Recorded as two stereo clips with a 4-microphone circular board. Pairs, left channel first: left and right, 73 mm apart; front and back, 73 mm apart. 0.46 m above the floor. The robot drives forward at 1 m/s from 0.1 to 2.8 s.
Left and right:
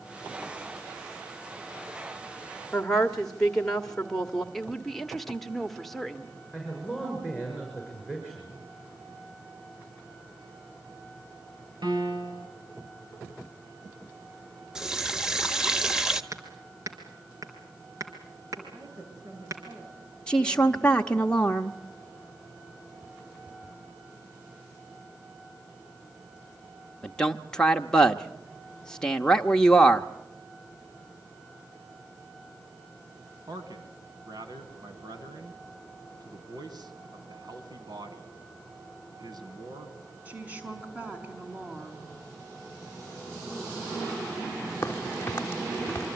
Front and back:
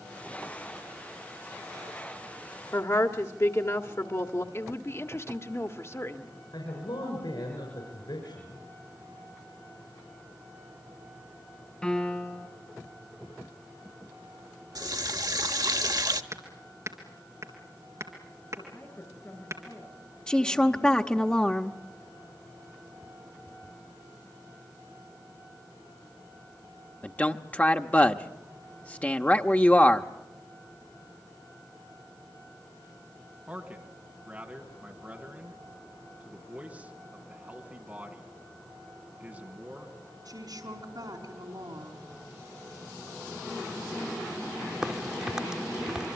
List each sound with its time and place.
2.7 s a woman speaking: 10° left, 1.3 m
4.5 s a woman speaking: 5° left, 1.4 m
6.5 s a man speaking: 10° right, 6 m
11.8 s a piano: 75° right, 3 m
14.8 s a running tap: 170° right, 1.3 m
16.3 s hammering: 135° right, 4 m
18.6 s a woman speaking: 60° right, 8.5 m
20.3 s a woman speaking: 45° left, 0.8 m
27.0 s a man speaking: 25° left, 0.8 m
33.5 s a man speaking: 110° right, 3.5 m
40.2 s a woman speaking: 160° right, 5.5 m
44.8 s a crack: 110° left, 0.9 m